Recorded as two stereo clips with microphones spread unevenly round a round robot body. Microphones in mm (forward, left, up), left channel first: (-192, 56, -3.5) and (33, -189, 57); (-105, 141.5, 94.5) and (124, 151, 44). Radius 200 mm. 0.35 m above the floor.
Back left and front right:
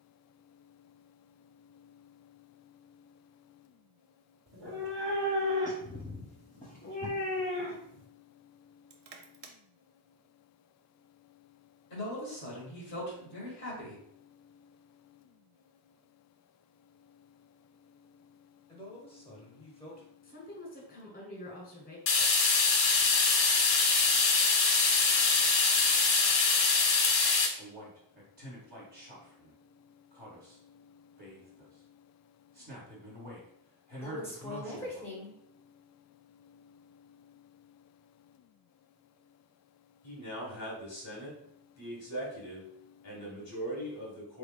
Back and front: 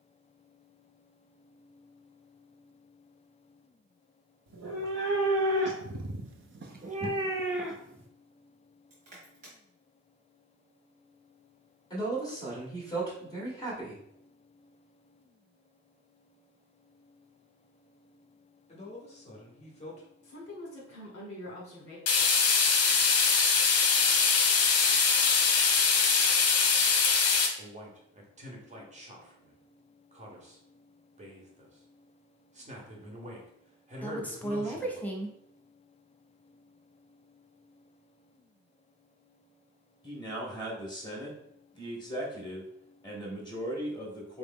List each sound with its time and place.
4.5 s a cat meowing: 10° right, 1.2 m; by 8.1 s 105° left, 1.0 m
8.9 s crushing: 55° right, 0.7 m
11.9 s a man speaking: 100° left, 1.7 m
18.7 s a man speaking: 140° left, 1.0 m
20.2 s a woman speaking: 160° left, 1.2 m
22.1 s frying: 170° left, 0.7 m
27.6 s a man speaking: 15° left, 1.1 m
34.0 s a woman speaking: 80° left, 0.9 m
40.0 s a man speaking: 105° left, 1.9 m